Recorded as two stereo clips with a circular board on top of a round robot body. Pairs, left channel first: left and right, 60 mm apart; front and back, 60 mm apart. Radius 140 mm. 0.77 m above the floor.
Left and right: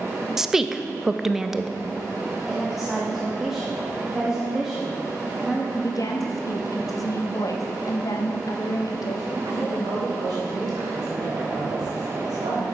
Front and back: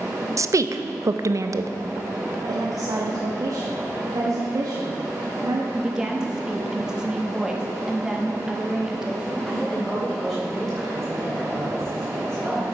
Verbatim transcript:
Speak, Hook demanded. There was a silence ovation. That is tradition. One began to speak in a singing voice, and then another imitated. I think the vocal portion is well.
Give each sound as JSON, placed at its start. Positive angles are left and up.
{"t": 0.4, "sound": "a woman speaking", "azimuth_deg": -175, "distance_m": 0.7}
{"t": 2.5, "sound": "a woman speaking", "azimuth_deg": -175, "distance_m": 1.4}
{"t": 5.7, "sound": "a woman speaking", "azimuth_deg": 100, "distance_m": 1.2}
{"t": 9.4, "sound": "a woman speaking", "azimuth_deg": -85, "distance_m": 4.0}